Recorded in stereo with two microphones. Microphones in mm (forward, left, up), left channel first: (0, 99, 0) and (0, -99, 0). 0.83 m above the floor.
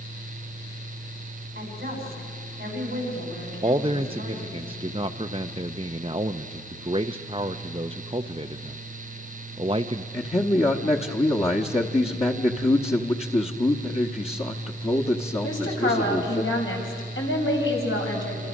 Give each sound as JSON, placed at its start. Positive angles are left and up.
{"t": 1.6, "sound": "a woman speaking", "side_deg": -50, "distance_m": 8.0}
{"t": 3.6, "sound": "a man speaking", "side_deg": -30, "distance_m": 0.5}
{"t": 10.1, "sound": "a man speaking", "side_deg": 30, "distance_m": 1.1}
{"t": 15.4, "sound": "a woman speaking", "side_deg": 80, "distance_m": 5.5}